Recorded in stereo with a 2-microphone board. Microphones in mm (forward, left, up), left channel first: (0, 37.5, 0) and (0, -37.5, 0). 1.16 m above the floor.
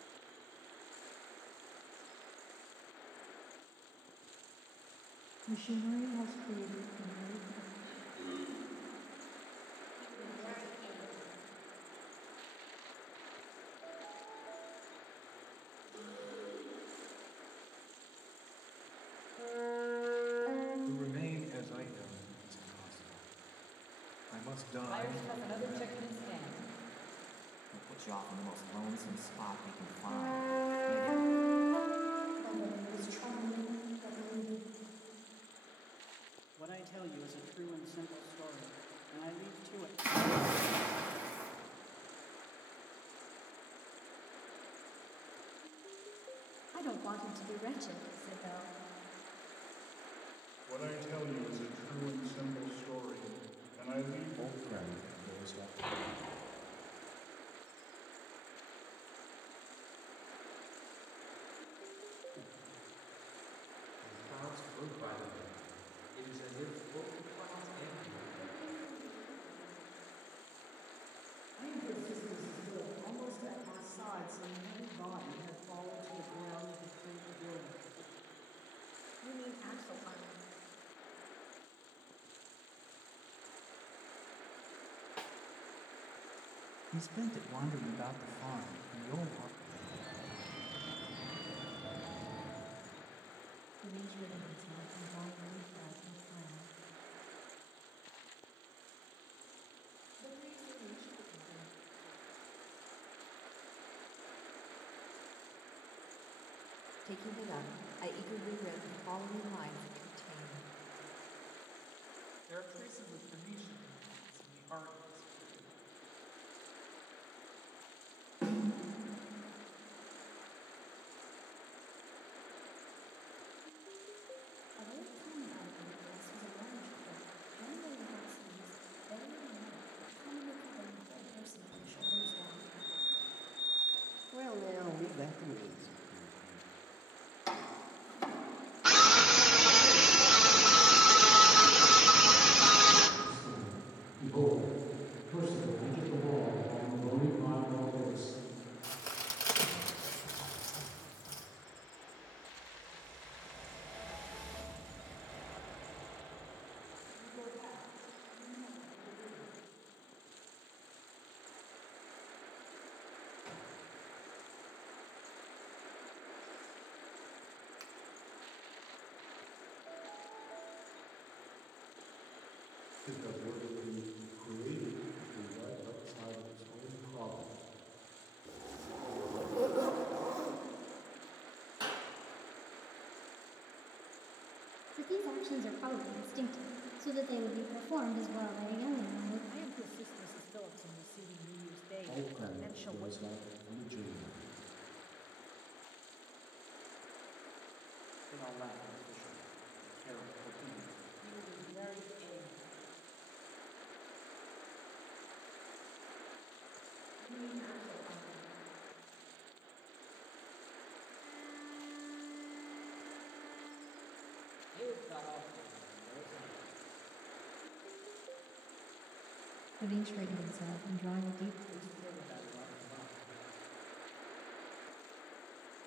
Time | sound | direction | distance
5.5 | a woman speaking | 35° left (ahead or behind) | 0.6 m
7.8 | throat clearing | 45° right (ahead or behind) | 2.5 m
10.0 | a woman speaking | 25° left (ahead or behind) | 3.5 m
15.8 | breathing | 70° right (ahead or behind) | 3.5 m
19.4 | a flute | 15° right (ahead or behind) | 0.7 m
20.9 | a man speaking | 10° left (ahead or behind) | 1.1 m
24.9 | a man speaking | 30° left (ahead or behind) | 3.5 m
27.7 | a man speaking | 45° left (ahead or behind) | 1.1 m
30.1 | a flute | 20° left (ahead or behind) | 0.7 m
32.4 | a woman speaking | 55° right (ahead or behind) | 3 m
36.6 | a man speaking | 55° left (ahead or behind) | 0.8 m
40.0 | a splash | 20° right (ahead or behind) | 1.5 m
46.7 | a woman speaking | 50° left (ahead or behind) | 1.2 m
50.7 | a man speaking | 35° left (ahead or behind) | 4 m
54.4 | a man speaking | 65° right (ahead or behind) | 1.0 m
55.8 | a gunshot | 30° left (ahead or behind) | 3.5 m
62.4 | breathing | 30° right (ahead or behind) | 1.1 m
64.0 | a man speaking | 70° right (ahead or behind) | 3 m
68.3 | a woman speaking | 30° right (ahead or behind) | 3.5 m
71.6 | a woman speaking | 25° left (ahead or behind) | 3.5 m
73.0 | a woman speaking | 25° right (ahead or behind) | 1.9 m
79.2 | a woman speaking | 45° left (ahead or behind) | 1.2 m
85.2 | a snare drum | 15° left (ahead or behind) | 0.7 m
86.9 | a man speaking | 35° right (ahead or behind) | 0.5 m
89.6 | a phone ringing | 20° right (ahead or behind) | 1.2 m
93.8 | a woman speaking | 70° left (ahead or behind) | 1.9 m
100.2 | a woman speaking | 55° right (ahead or behind) | 1.3 m
107.0 | a woman speaking | 55° left (ahead or behind) | 1.0 m
112.5 | a woman speaking | 25° right (ahead or behind) | 1.4 m
118.4 | a snare drum | 10° right (ahead or behind) | 2.5 m
124.8 | a woman speaking | 30° right (ahead or behind) | 1.6 m
131.7 | a fire alarm | 30° right (ahead or behind) | 3.5 m
134.3 | a man speaking | 35° right (ahead or behind) | 0.6 m
137.5 | chopping | 50° left (ahead or behind) | 1.8 m
138.8 | a scream | 10° right (ahead or behind) | 0.8 m
143.2 | a man speaking | 40° left (ahead or behind) | 5 m
148.8 | a crack | 50° left (ahead or behind) | 1.3 m
151.6 | a whoosh | 15° left (ahead or behind) | 4 m
157.1 | a woman speaking | 35° left (ahead or behind) | 2.5 m
163.4 | a gunshot | 15° right (ahead or behind) | 1.1 m
167.8 | a finger snap | 55° right (ahead or behind) | 1.0 m
173.1 | a man speaking | 55° right (ahead or behind) | 2.5 m
178.4 | a zipper | 50° right (ahead or behind) | 1.3 m
181.8 | a clap | 80° right | 1.5 m
185.0 | a woman speaking | 55° right (ahead or behind) | 0.9 m
189.5 | a woman speaking | 15° left (ahead or behind) | 0.5 m
192.1 | a man speaking | 80° right | 1.6 m
198.3 | a man speaking | 45° left (ahead or behind) | 1.5 m
201.2 | a woman speaking | 75° left (ahead or behind) | 1.1 m
207.2 | a woman speaking | 25° right (ahead or behind) | 4 m
211.2 | a violin | 45° left (ahead or behind) | 4 m
214.7 | a man speaking | 20° left (ahead or behind) | 1.5 m
219.8 | a woman speaking | 30° left (ahead or behind) | 0.7 m
221.7 | a man speaking | 20° left (ahead or behind) | 4.5 m